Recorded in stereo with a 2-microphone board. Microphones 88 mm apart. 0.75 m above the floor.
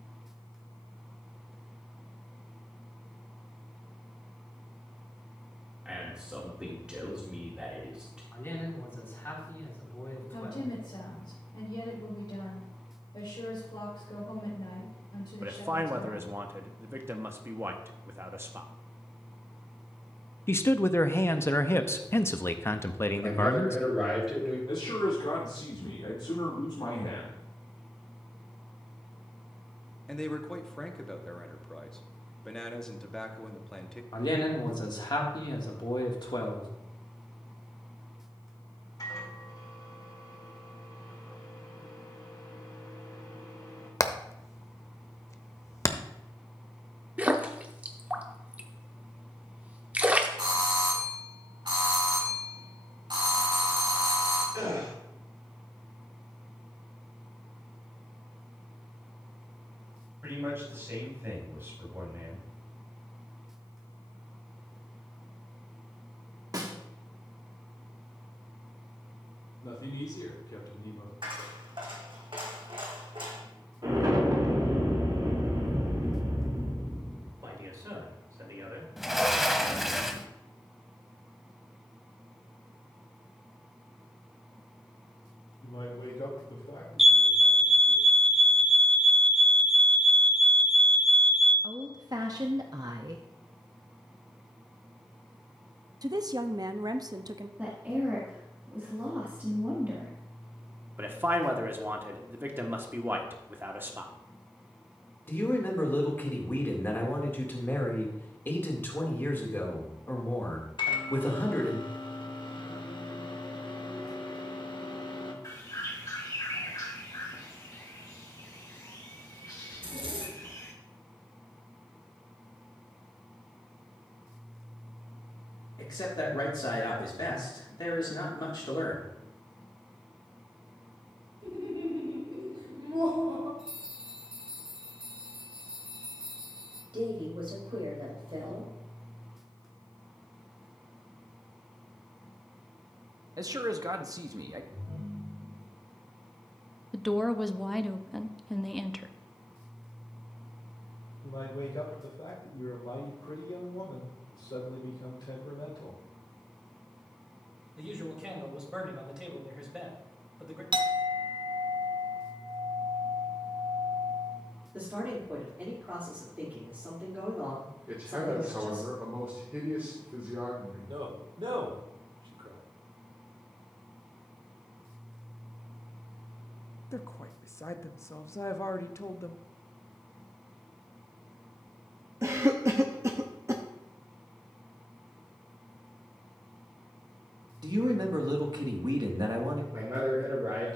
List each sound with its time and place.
5.8 s a man speaking: 10° right (ahead or behind), 2 m
8.3 s a man speaking: 25° left (ahead or behind), 5 m
10.3 s a woman speaking: 55° left (ahead or behind), 2.5 m
15.4 s a man speaking: 25° right (ahead or behind), 1.0 m
20.5 s a man speaking: 30° left (ahead or behind), 0.6 m
23.2 s a man speaking: 5° right (ahead or behind), 3.5 m
24.7 s a man speaking: 60° left (ahead or behind), 2.5 m
30.1 s a man speaking: 5° left (ahead or behind), 1.1 m
34.1 s a man speaking: 60° left (ahead or behind), 1.8 m
39.0 s a microwave: 50° left (ahead or behind), 4.5 m
44.0 s hammering: 35° left (ahead or behind), 0.6 m
47.2 s a splash: 20° right (ahead or behind), 0.9 m
50.4 s a doorbell: 65° right (ahead or behind), 5.5 m
54.5 s a gasp: 45° right (ahead or behind), 4 m
60.2 s a man speaking: 30° right (ahead or behind), 5.5 m
66.5 s a snare drum: 45° right (ahead or behind), 1.2 m
69.6 s a man speaking: 50° left (ahead or behind), 2.5 m
71.2 s a dropped coin: 70° right (ahead or behind), 2.5 m
73.8 s an explosion: 55° right (ahead or behind), 2.5 m
77.4 s a man speaking: 40° right (ahead or behind), 2.5 m
79.0 s a sliding door: 5° right (ahead or behind), 0.8 m
85.6 s a man speaking: 65° left (ahead or behind), 2.5 m
87.0 s a fire alarm: centre (ahead or behind), 1.4 m
91.6 s a woman speaking: 45° right (ahead or behind), 0.6 m
96.0 s a woman speaking: 50° right (ahead or behind), 0.6 m
97.6 s a woman speaking: 20° right (ahead or behind), 1.7 m
101.0 s a man speaking: 25° right (ahead or behind), 1.4 m
105.3 s a man speaking: 25° left (ahead or behind), 2 m
110.8 s a microwave: 65° left (ahead or behind), 1.2 m
115.4 s a bird: 40° left (ahead or behind), 3.5 m
119.7 s a zipper: 75° right (ahead or behind), 1.3 m
125.8 s a man speaking: 55° left (ahead or behind), 1.8 m
131.4 s laughter: 65° right (ahead or behind), 5 m
133.6 s a bell: 10° right (ahead or behind), 2 m
136.9 s a woman speaking: 75° right (ahead or behind), 4.5 m
143.4 s a man speaking: 45° right (ahead or behind), 0.8 m
144.7 s a ringtone: 80° right, 5 m
146.9 s a woman speaking: centre (ahead or behind), 0.6 m
151.2 s a man speaking: 70° left (ahead or behind), 3.5 m
157.8 s a man speaking: 10° right (ahead or behind), 3 m
160.7 s a clink: 65° right (ahead or behind), 0.7 m
164.7 s a man speaking: 20° right (ahead or behind), 2.5 m
167.9 s a man speaking: 25° right (ahead or behind), 1.8 m
170.9 s a man speaking: 70° right (ahead or behind), 1.8 m
176.9 s a woman speaking: 35° left (ahead or behind), 0.6 m
182.2 s a cough: 35° right (ahead or behind), 0.7 m
187.6 s a man speaking: 50° right (ahead or behind), 1.5 m
189.7 s a man speaking: 50° right (ahead or behind), 2.5 m